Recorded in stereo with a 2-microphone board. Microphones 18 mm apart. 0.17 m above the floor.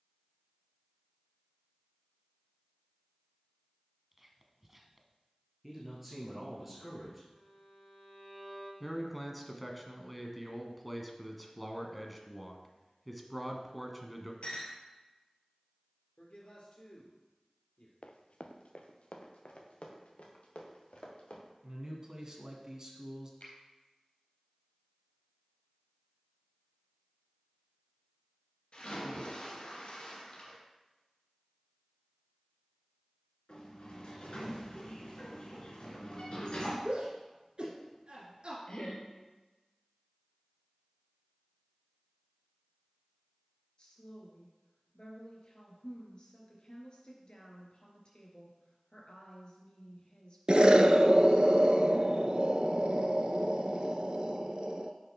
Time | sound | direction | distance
4.1 | whispering | 15° right (ahead or behind) | 1.1 m
5.6 | a man speaking | 5° right (ahead or behind) | 3 m
7.3 | a violin | 5° left (ahead or behind) | 4.5 m
8.8 | a man speaking | 5° left (ahead or behind) | 1.3 m
14.4 | a clink | 70° left (ahead or behind) | 2.5 m
16.2 | a man speaking | 60° left (ahead or behind) | 3.5 m
18.0 | running footsteps | 75° left (ahead or behind) | 1.1 m
21.6 | a man speaking | 30° right (ahead or behind) | 1.8 m
23.4 | a finger snap | 70° left (ahead or behind) | 3 m
28.7 | a splash | 60° left (ahead or behind) | 3 m
33.5 | a sliding door | 55° left (ahead or behind) | 2.5 m
36.8 | a shout | 50° right (ahead or behind) | 1.9 m
38.7 | laughter | 60° left (ahead or behind) | 3 m
43.8 | a woman speaking | 55° left (ahead or behind) | 3 m
50.5 | an explosion | 50° right (ahead or behind) | 0.7 m